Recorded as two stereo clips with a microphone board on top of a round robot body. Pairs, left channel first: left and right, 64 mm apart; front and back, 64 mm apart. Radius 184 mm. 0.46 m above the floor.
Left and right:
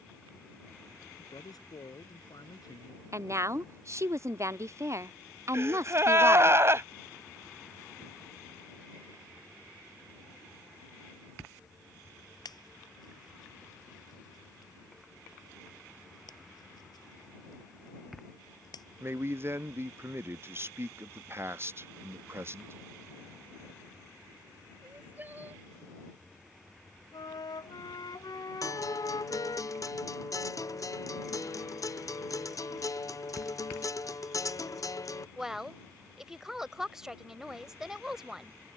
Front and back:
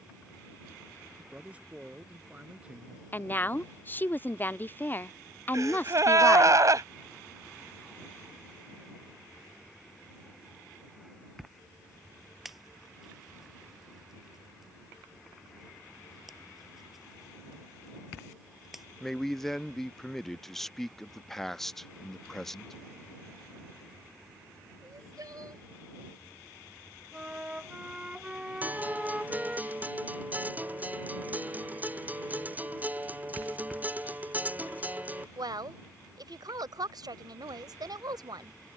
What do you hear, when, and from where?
1.2 s a man speaking: 110° left
3.1 s a woman speaking: 55° right
5.5 s a gasp: 140° right
12.4 s a pop: 95° left
19.0 s a man speaking: 85° right
24.8 s crying: 150° right
27.1 s a flute: 105° left
28.6 s a guitar: 115° left
35.4 s a woman speaking: 170° right